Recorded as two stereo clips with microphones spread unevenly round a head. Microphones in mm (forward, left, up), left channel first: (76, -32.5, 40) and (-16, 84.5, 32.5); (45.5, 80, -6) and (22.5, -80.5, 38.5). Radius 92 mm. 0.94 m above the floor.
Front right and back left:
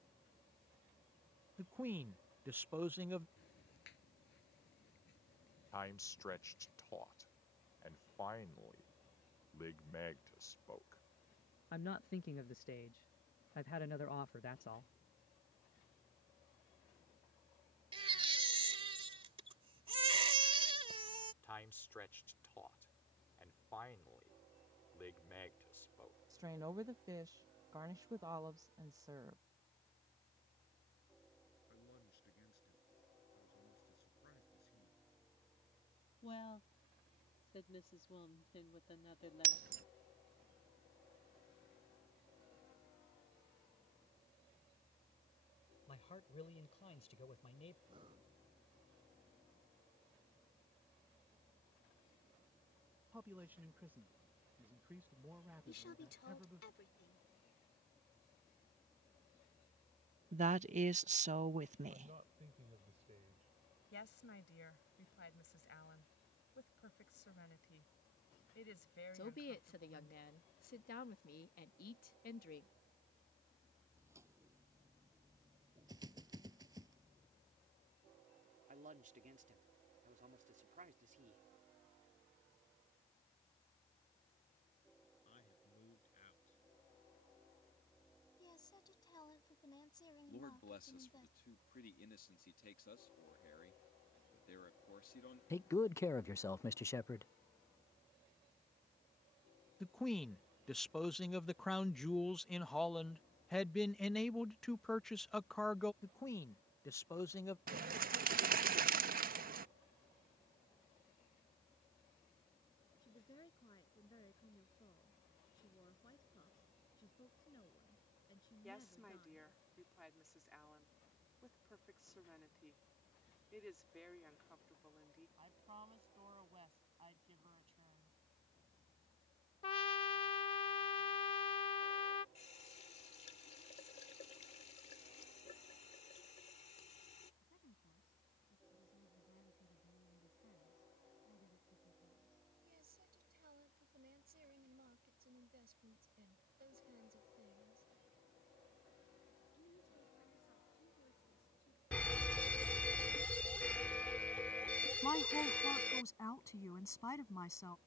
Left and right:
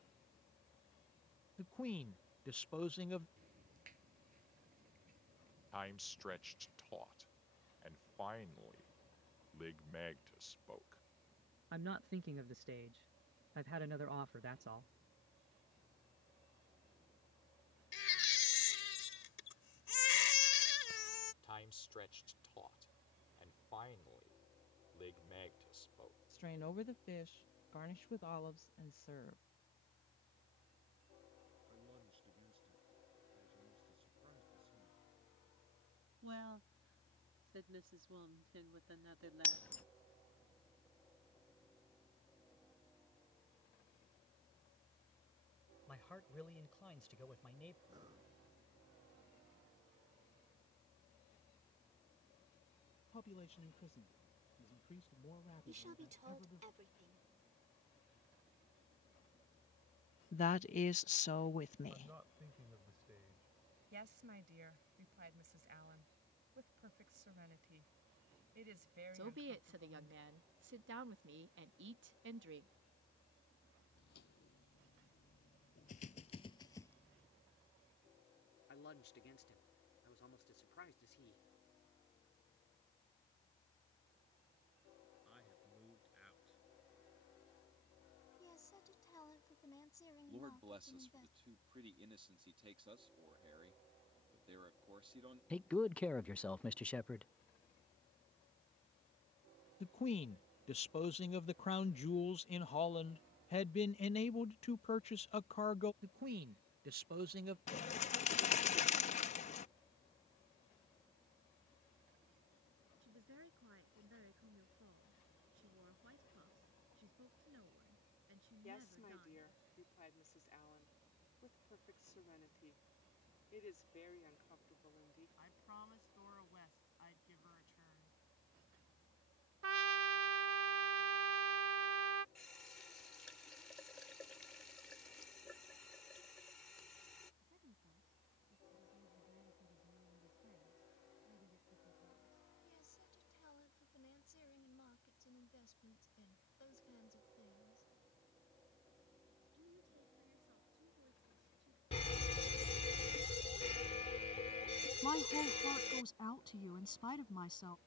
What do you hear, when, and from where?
1.6 s a man speaking: 80° left
3.4 s ticking: 60° right
5.7 s a man speaking: 10° left
11.7 s a man speaking: 80° right
17.9 s a baby crying: 75° left
21.4 s a man speaking: 25° left
26.3 s a woman speaking: 60° left
31.7 s a man speaking: 45° right
36.2 s a woman speaking: 105° right
39.4 s breaking glass: 165° left
45.9 s a man speaking: 5° right
47.9 s breathing: 165° right
53.1 s a man speaking: 55° left
55.7 s a woman speaking: 50° right
60.3 s a woman speaking: 100° left
61.9 s a man speaking: 175° right
63.9 s a woman speaking: 75° right
69.1 s a woman speaking: 85° right
74.0 s footsteps: 55° left; by 77.3 s 170° right
78.7 s a man speaking: 95° left
85.2 s a man speaking: 10° right
88.4 s a woman speaking: 10° left
90.3 s a man speaking: 35° right
95.5 s a man speaking: 15° left
99.8 s a man speaking: 35° left
106.0 s a man speaking: 120° right
107.7 s a bird: 120° left
113.0 s a woman speaking: 120° right
118.6 s a woman speaking: 40° left
125.4 s a woman speaking: 75° left
129.6 s a trumpet: 115° right
132.3 s a running tap: 5° right
137.4 s a woman speaking: 60° right
142.6 s a woman speaking: 110° left
149.5 s a woman speaking: 80° right
151.9 s an alarm: 30° left
155.0 s a woman speaking: 20° left